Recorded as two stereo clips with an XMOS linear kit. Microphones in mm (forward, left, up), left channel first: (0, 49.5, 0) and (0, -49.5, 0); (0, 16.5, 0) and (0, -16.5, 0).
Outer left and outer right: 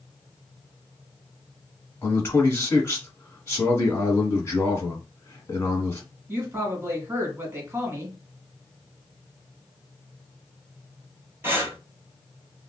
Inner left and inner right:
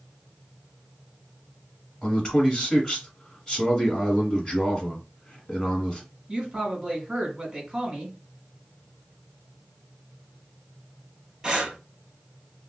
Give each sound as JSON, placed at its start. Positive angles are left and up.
{"t": 2.0, "sound": "a man speaking", "side_deg": 25, "distance_m": 1.1}
{"t": 6.3, "sound": "a woman speaking", "side_deg": -25, "distance_m": 1.2}
{"t": 11.4, "sound": "breathing", "side_deg": -25, "distance_m": 0.8}